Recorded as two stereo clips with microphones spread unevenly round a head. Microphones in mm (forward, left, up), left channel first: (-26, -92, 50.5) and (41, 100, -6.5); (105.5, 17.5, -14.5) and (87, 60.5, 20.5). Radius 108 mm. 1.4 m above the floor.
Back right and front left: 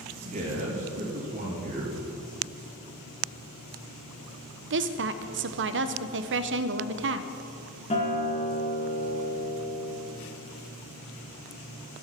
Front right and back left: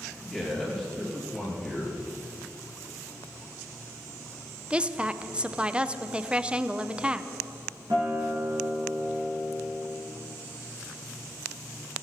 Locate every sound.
0.2 s a man speaking: 20° left, 3 m
4.7 s a woman speaking: 40° left, 0.9 m
7.9 s a guitar: 175° right, 2.5 m